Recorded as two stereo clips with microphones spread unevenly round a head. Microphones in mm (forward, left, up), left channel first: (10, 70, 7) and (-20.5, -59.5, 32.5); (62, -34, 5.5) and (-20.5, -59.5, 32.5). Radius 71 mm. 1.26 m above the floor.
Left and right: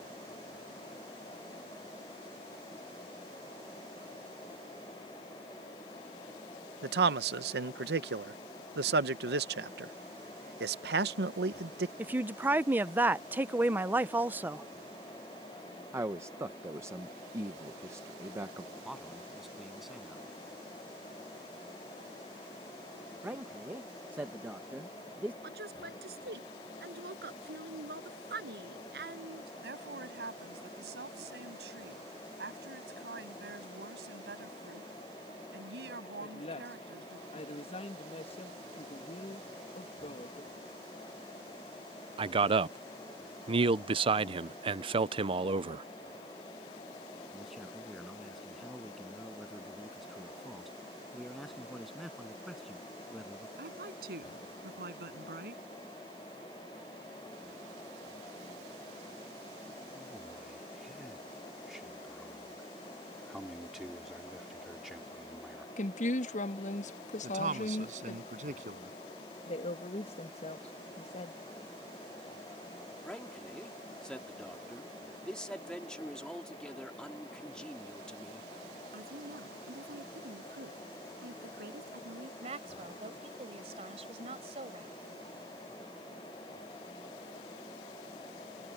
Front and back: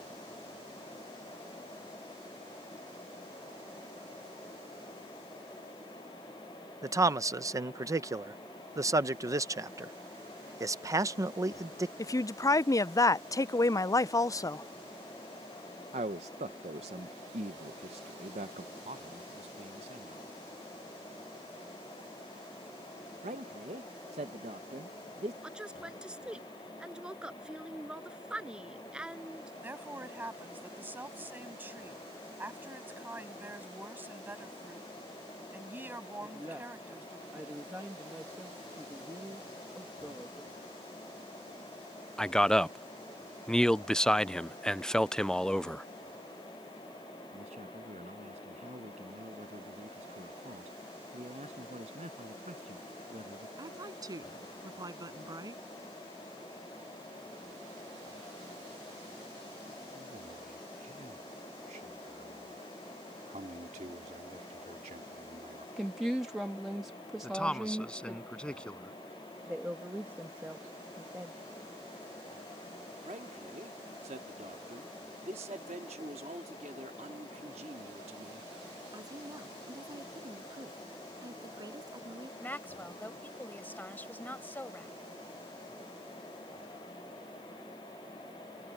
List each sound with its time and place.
6.8 s a man speaking: 105° right
12.0 s a woman speaking: 20° right
15.9 s a man speaking: 175° right
18.8 s a man speaking: 170° left
23.2 s a man speaking: straight behind
25.4 s a woman speaking: 85° right
29.6 s a woman speaking: 95° right
36.2 s a woman speaking: 120° left
42.2 s a man speaking: 50° right
47.3 s a man speaking: 170° left
53.6 s a woman speaking: 120° right
59.9 s a man speaking: 170° left
65.8 s a woman speaking: 105° left
67.2 s a man speaking: 65° right
69.5 s a woman speaking: 115° left
73.0 s a man speaking: 165° left
78.9 s a woman speaking: 120° right
82.4 s a woman speaking: 55° right